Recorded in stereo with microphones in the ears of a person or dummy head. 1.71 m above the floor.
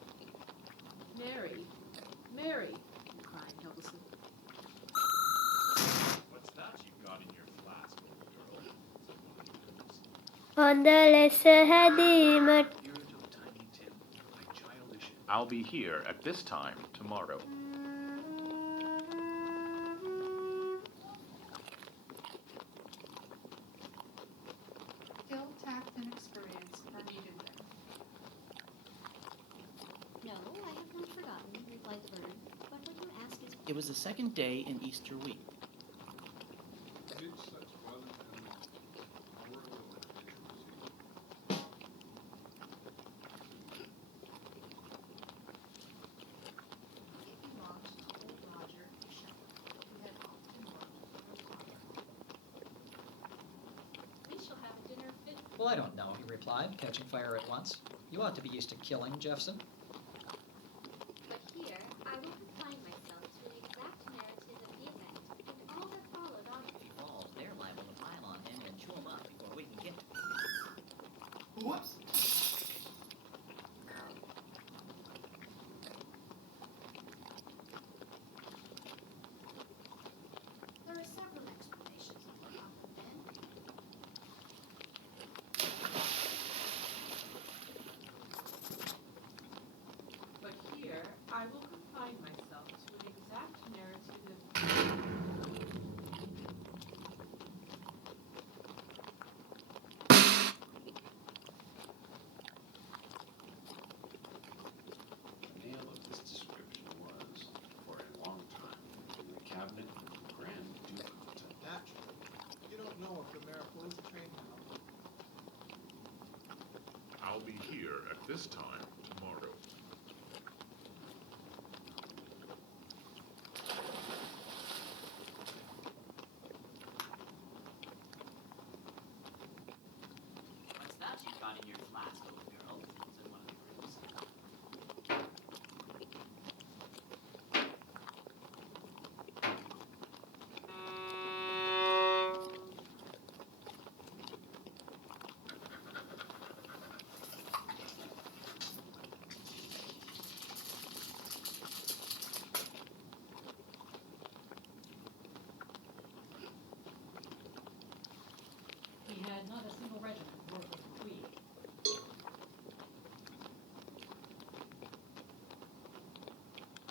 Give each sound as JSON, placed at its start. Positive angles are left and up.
{"t": 1.1, "sound": "a woman speaking", "side_deg": 25, "distance_m": 1.8}
{"t": 5.0, "sound": "an explosion", "side_deg": 60, "distance_m": 0.7}
{"t": 6.3, "sound": "a man speaking", "side_deg": 55, "distance_m": 2.0}
{"t": 10.6, "sound": "singing", "side_deg": 10, "distance_m": 0.5}
{"t": 12.8, "sound": "a man speaking", "side_deg": 0, "distance_m": 3.0}
{"t": 15.3, "sound": "a man speaking", "side_deg": 5, "distance_m": 0.7}
{"t": 17.4, "sound": "a flute", "side_deg": 55, "distance_m": 3.0}
{"t": 20.9, "sound": "a child speaking", "side_deg": 30, "distance_m": 7.0}
{"t": 25.3, "sound": "a woman speaking", "side_deg": 50, "distance_m": 6.5}
{"t": 30.2, "sound": "a woman speaking", "side_deg": 35, "distance_m": 1.7}
{"t": 33.7, "sound": "a man speaking", "side_deg": -30, "distance_m": 0.9}
{"t": 37.1, "sound": "a man speaking", "side_deg": 30, "distance_m": 4.5}
{"t": 41.5, "sound": "a snare drum", "side_deg": 35, "distance_m": 1.5}
{"t": 47.2, "sound": "a woman speaking", "side_deg": 75, "distance_m": 4.0}
{"t": 54.2, "sound": "a woman speaking", "side_deg": 60, "distance_m": 5.5}
{"t": 55.6, "sound": "a man speaking", "side_deg": 65, "distance_m": 1.2}
{"t": 61.3, "sound": "a woman speaking", "side_deg": 60, "distance_m": 4.5}
{"t": 66.7, "sound": "a man speaking", "side_deg": -35, "distance_m": 1.4}
{"t": 70.1, "sound": "a bird", "side_deg": -60, "distance_m": 0.7}
{"t": 71.6, "sound": "breaking glass", "side_deg": -20, "distance_m": 1.7}
{"t": 73.9, "sound": "a clink", "side_deg": 50, "distance_m": 3.5}
{"t": 80.8, "sound": "a woman speaking", "side_deg": 70, "distance_m": 5.0}
{"t": 85.5, "sound": "a splash", "side_deg": -30, "distance_m": 0.7}
{"t": 88.3, "sound": "writing", "side_deg": 70, "distance_m": 0.7}
{"t": 90.4, "sound": "a woman speaking", "side_deg": 50, "distance_m": 5.0}
{"t": 94.5, "sound": "an explosion", "side_deg": -55, "distance_m": 1.4}
{"t": 100.1, "sound": "a snare drum", "side_deg": -55, "distance_m": 0.6}
{"t": 105.5, "sound": "a man speaking", "side_deg": 35, "distance_m": 5.5}
{"t": 111.6, "sound": "a woman speaking", "side_deg": 35, "distance_m": 4.0}
{"t": 117.2, "sound": "a man speaking", "side_deg": -60, "distance_m": 1.3}
{"t": 123.5, "sound": "a splash", "side_deg": -30, "distance_m": 1.0}
{"t": 127.0, "sound": "crushing", "side_deg": 25, "distance_m": 1.4}
{"t": 130.7, "sound": "a man speaking", "side_deg": 65, "distance_m": 7.0}
{"t": 135.1, "sound": "hammering", "side_deg": 60, "distance_m": 2.5}
{"t": 140.7, "sound": "a violin", "side_deg": 15, "distance_m": 3.5}
{"t": 145.5, "sound": "breathing", "side_deg": 60, "distance_m": 5.5}
{"t": 149.3, "sound": "frying", "side_deg": 30, "distance_m": 4.5}
{"t": 152.5, "sound": "breaking glass", "side_deg": 10, "distance_m": 1.2}
{"t": 159.1, "sound": "a man speaking", "side_deg": 25, "distance_m": 4.0}
{"t": 161.8, "sound": "a cowbell", "side_deg": -40, "distance_m": 2.5}